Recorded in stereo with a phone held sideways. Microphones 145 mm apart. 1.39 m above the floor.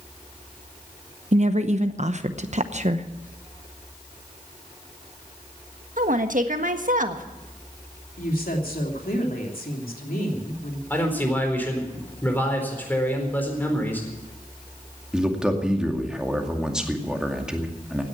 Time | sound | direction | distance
1.3 | a woman speaking | 50° right (ahead or behind) | 0.9 m
6.0 | a woman speaking | 65° right (ahead or behind) | 1.5 m
8.2 | a woman speaking | 80° left | 3 m
10.9 | a man speaking | 10° left (ahead or behind) | 4 m
15.1 | a man speaking | 5° right (ahead or behind) | 2 m